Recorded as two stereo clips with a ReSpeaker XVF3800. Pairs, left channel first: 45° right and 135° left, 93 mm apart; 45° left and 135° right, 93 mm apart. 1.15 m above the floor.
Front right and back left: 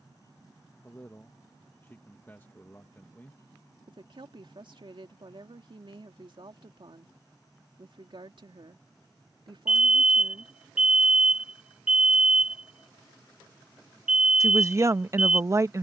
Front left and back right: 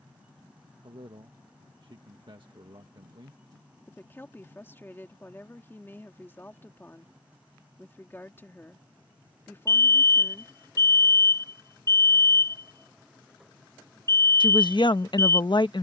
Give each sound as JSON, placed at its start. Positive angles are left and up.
{"t": 0.8, "sound": "a man speaking", "azimuth_deg": -110}
{"t": 3.9, "sound": "a woman speaking", "azimuth_deg": 110}
{"t": 9.7, "sound": "a fire alarm", "azimuth_deg": 65}
{"t": 14.4, "sound": "a woman speaking", "azimuth_deg": 80}